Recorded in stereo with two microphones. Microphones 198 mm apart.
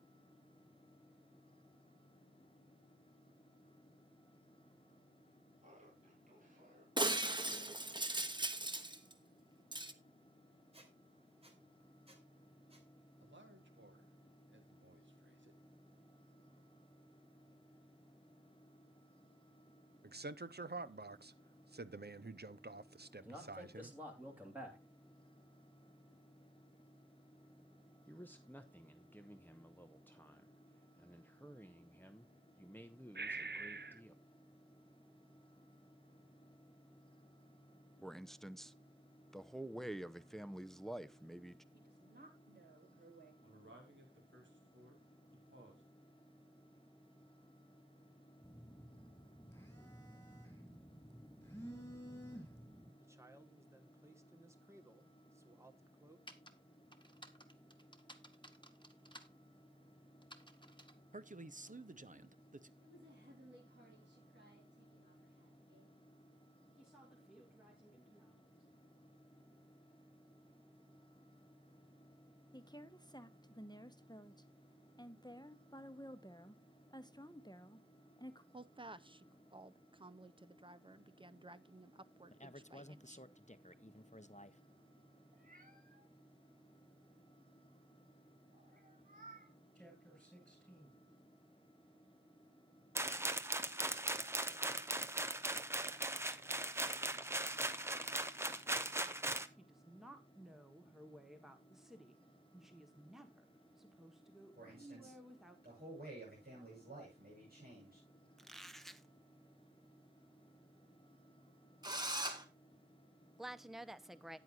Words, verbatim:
Eccentrics or hotbox, said the man who jumped off the step beside him. Do not think this lot will come back. You risk nothing in giving him a little time, and in hurrying him, you may lose a great deal. For instance, the whole way of a family's life may be... He does not know her way. On arriving at the first floor, he paused. The child was then placed in his cradle, swathed cloak. Hercules slew the giant. The t- it was a heavenly party, she cried, taking off her hat again. He saw the field rising into mountains. He carried a sack to the nearest village, and there bought a wheelbarrow, a strong barrel, and a... Hold fast, she called calmly to the driver and began dragging him upward. Everett wasn't the sort to dicker, even for his life. Chapter sixteen. She does not know her way about the city, and she is never supposed to go for instance, anywhere without... The whole way of a family's life may be changed. Glad to know that, said Greg.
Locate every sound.
5.6 s laughter: 40° right (ahead or behind), 4 m; by 6.9 s 45° right (ahead or behind), 6 m
7.0 s breaking glass: 25° right (ahead or behind), 1.1 m
10.7 s a squeak: 30° right (ahead or behind), 3 m
13.2 s a man speaking: 75° right (ahead or behind), 2 m
20.0 s a man speaking: 60° right (ahead or behind), 0.8 m
23.2 s a man speaking: 10° right (ahead or behind), 3.5 m
28.1 s a man speaking: 10° left (ahead or behind), 0.7 m
33.1 s breathing: 65° right (ahead or behind), 0.7 m
38.0 s a man speaking: centre (ahead or behind), 0.6 m
41.7 s a woman speaking: 60° right (ahead or behind), 7.5 m
43.4 s a man speaking: 90° right, 3 m
48.4 s a phone buzzing: 15° left (ahead or behind), 4 m
53.0 s a man speaking: 15° right (ahead or behind), 1.5 m
56.3 s typing on a keyboard: 25° left (ahead or behind), 1.1 m
61.1 s a man speaking: 45° right (ahead or behind), 0.8 m
62.8 s a woman speaking: 65° right (ahead or behind), 4 m
66.8 s a woman speaking: 10° right (ahead or behind), 3 m
72.5 s a woman speaking: 20° left (ahead or behind), 1.0 m
78.5 s a woman speaking: 25° right (ahead or behind), 0.6 m
82.3 s a man speaking: 40° left (ahead or behind), 0.7 m
85.3 s a cat meowing: 45° right (ahead or behind), 3 m
89.8 s a man speaking: 5° left (ahead or behind), 8.5 m
93.0 s a rattle: 15° right (ahead or behind), 0.9 m
99.6 s a woman speaking: centre (ahead or behind), 1.4 m
104.6 s a man speaking: 55° right (ahead or behind), 10 m
108.4 s a squeak: centre (ahead or behind), 0.8 m
111.8 s a drill: 20° right (ahead or behind), 2 m
113.4 s a woman speaking: centre (ahead or behind), 0.7 m